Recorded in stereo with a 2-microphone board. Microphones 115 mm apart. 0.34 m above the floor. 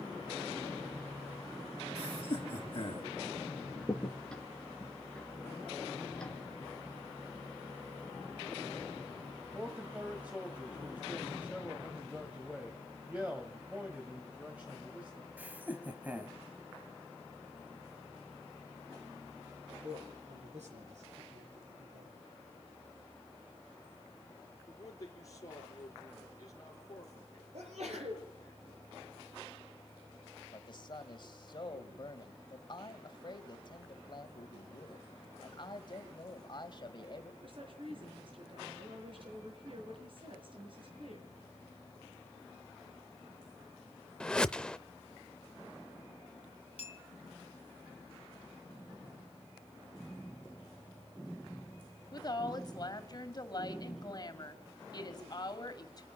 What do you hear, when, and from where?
1.9 s laughter: 40° left (ahead or behind), 5 m
3.8 s a crack: 10° left (ahead or behind), 3 m
9.5 s a man speaking: 15° right (ahead or behind), 2 m
15.4 s laughter: 15° right (ahead or behind), 1.8 m
19.8 s a man speaking: 80° right, 9.5 m
24.7 s a man speaking: 30° left (ahead or behind), 4.5 m
27.5 s a sneeze: 75° right (ahead or behind), 8.5 m
30.5 s a man speaking: 45° left (ahead or behind), 1.9 m
37.4 s a woman speaking: 50° right (ahead or behind), 6 m
44.2 s a whoosh: 5° left (ahead or behind), 0.6 m
46.8 s a clink: 60° left (ahead or behind), 2.5 m
52.1 s a woman speaking: 35° left (ahead or behind), 2.5 m